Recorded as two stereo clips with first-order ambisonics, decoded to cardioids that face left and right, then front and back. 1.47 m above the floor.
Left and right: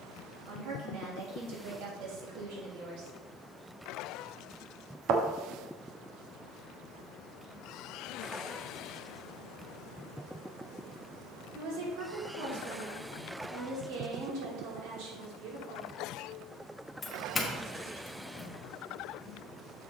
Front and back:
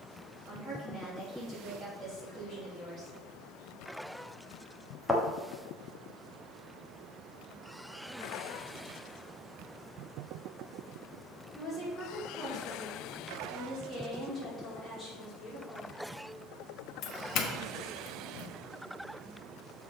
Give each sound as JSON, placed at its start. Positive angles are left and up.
{"t": 0.5, "sound": "a woman speaking", "azimuth_deg": -105, "distance_m": 3.0}
{"t": 5.1, "sound": "a thud", "azimuth_deg": -85, "distance_m": 1.1}
{"t": 11.6, "sound": "a woman speaking", "azimuth_deg": -85, "distance_m": 2.5}
{"t": 17.0, "sound": "a doorbell", "azimuth_deg": 20, "distance_m": 0.9}